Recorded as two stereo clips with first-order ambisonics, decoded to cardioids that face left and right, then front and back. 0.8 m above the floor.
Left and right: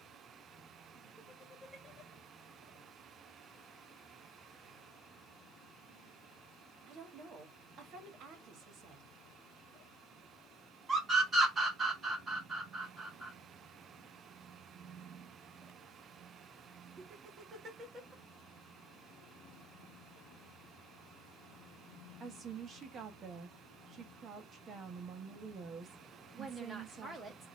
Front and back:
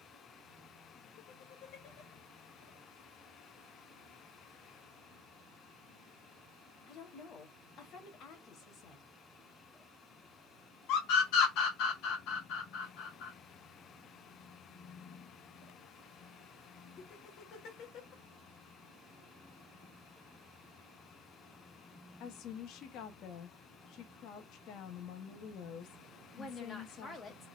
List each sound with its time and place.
1.2 s laughter: 15° left, 1.9 m
6.9 s a woman speaking: 45° right, 1.4 m
10.9 s a scream: 15° right, 2 m
17.0 s laughter: 30° right, 1.1 m
22.2 s a woman speaking: 30° right, 0.8 m
26.3 s a woman speaking: 30° right, 0.9 m